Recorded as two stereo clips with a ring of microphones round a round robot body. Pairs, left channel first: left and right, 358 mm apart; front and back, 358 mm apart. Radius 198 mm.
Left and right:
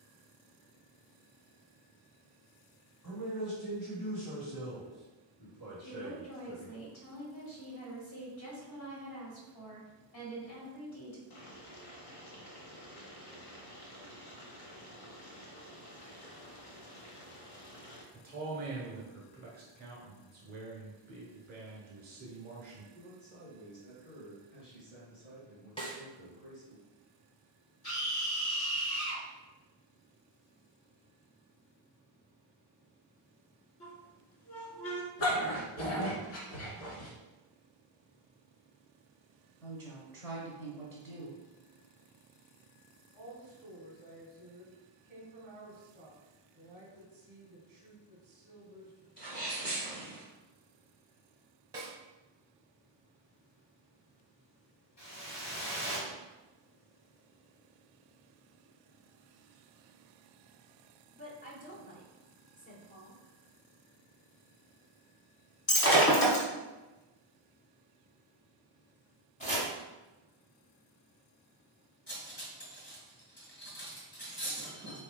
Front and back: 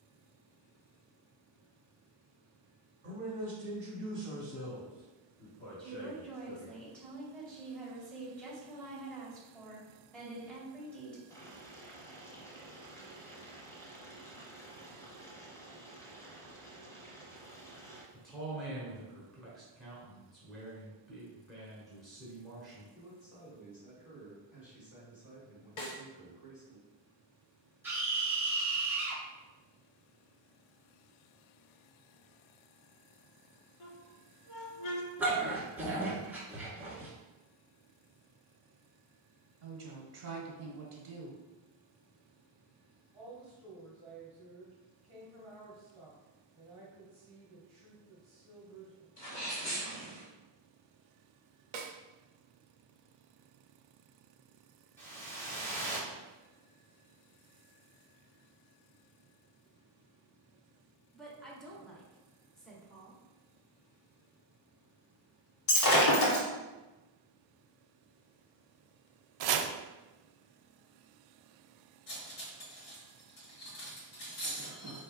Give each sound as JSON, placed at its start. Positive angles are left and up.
{"t": 3.0, "sound": "a man speaking", "azimuth_deg": 120, "distance_m": 1.5}
{"t": 5.8, "sound": "a woman speaking", "azimuth_deg": 85, "distance_m": 2.0}
{"t": 11.3, "sound": "boiling", "azimuth_deg": 85, "distance_m": 0.9}
{"t": 18.1, "sound": "a man speaking", "azimuth_deg": -85, "distance_m": 1.3}
{"t": 22.9, "sound": "a man speaking", "azimuth_deg": 45, "distance_m": 2.0}
{"t": 25.8, "sound": "a snare drum", "azimuth_deg": 15, "distance_m": 1.1}
{"t": 27.8, "sound": "a scream", "azimuth_deg": 95, "distance_m": 1.8}
{"t": 33.8, "sound": "a squeak", "azimuth_deg": 35, "distance_m": 0.7}
{"t": 35.2, "sound": "a dog barking", "azimuth_deg": 95, "distance_m": 1.2}
{"t": 39.6, "sound": "a woman speaking", "azimuth_deg": 170, "distance_m": 1.1}
{"t": 43.1, "sound": "a woman speaking", "azimuth_deg": -120, "distance_m": 1.2}
{"t": 49.2, "sound": "a sneeze", "azimuth_deg": 45, "distance_m": 1.6}
{"t": 51.7, "sound": "a snare drum", "azimuth_deg": -170, "distance_m": 0.6}
{"t": 55.0, "sound": "a whoosh", "azimuth_deg": 80, "distance_m": 1.8}
{"t": 61.1, "sound": "a woman speaking", "azimuth_deg": 85, "distance_m": 0.9}
{"t": 65.7, "sound": "breaking glass", "azimuth_deg": 40, "distance_m": 1.3}
{"t": 69.4, "sound": "chopping", "azimuth_deg": 160, "distance_m": 0.5}
{"t": 72.1, "sound": "cutlery clinking", "azimuth_deg": 30, "distance_m": 1.8}